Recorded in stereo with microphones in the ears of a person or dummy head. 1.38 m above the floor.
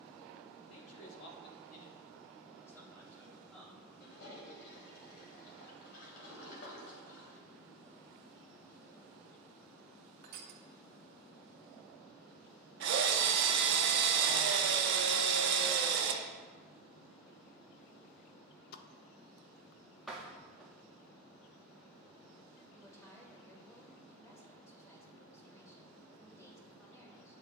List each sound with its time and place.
0.7 s a man speaking: 80° left, 1.3 m; by 3.9 s 10° left (ahead or behind), 3.5 m
4.0 s a toilet flushing: 65° left (ahead or behind), 2 m
10.2 s crushing: 55° right (ahead or behind), 0.8 m
12.8 s a drill: 65° right (ahead or behind), 0.8 m
18.7 s a pop: 60° left (ahead or behind), 0.5 m
20.1 s a door slam: 10° right (ahead or behind), 1.6 m
22.7 s a woman speaking: 25° left (ahead or behind), 2.5 m